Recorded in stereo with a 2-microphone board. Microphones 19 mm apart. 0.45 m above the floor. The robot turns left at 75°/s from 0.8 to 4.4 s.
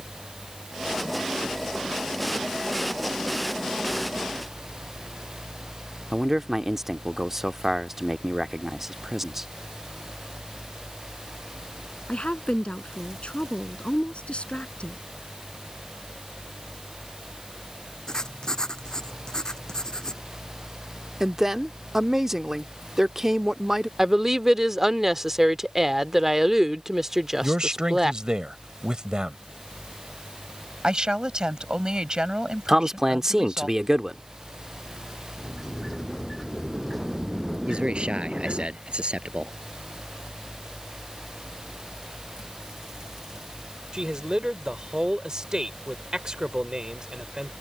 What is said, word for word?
I wonder if my instinct will go so far as to make me recognize his presence. I have been doubtful, troubled, almost distracted. And then, amazingly, there came what might have... I believe it is unnecessary to add that I allude to Mister Justice Black. Your strength Black. is there, with them. I shall attempt only a general impression. Tom's plan seemed to be a good one. He's very shy, I said. It's susceptible. She has littered the whole estate with execrable names and offensive.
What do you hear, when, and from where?
6.1 s a man speaking: 15° right (ahead or behind)
12.1 s a woman speaking: 80° left
18.1 s writing: 30° left (ahead or behind)
21.2 s a woman speaking: 20° right (ahead or behind)
24.0 s a woman speaking: 20° right (ahead or behind)
27.4 s a man speaking: 40° right (ahead or behind)
30.8 s a woman speaking: 45° right (ahead or behind)
32.7 s a man speaking: 25° right (ahead or behind)
35.4 s a sliding door: 5° left (ahead or behind)
37.7 s a man speaking: 65° right (ahead or behind)
43.9 s a man speaking: 40° right (ahead or behind)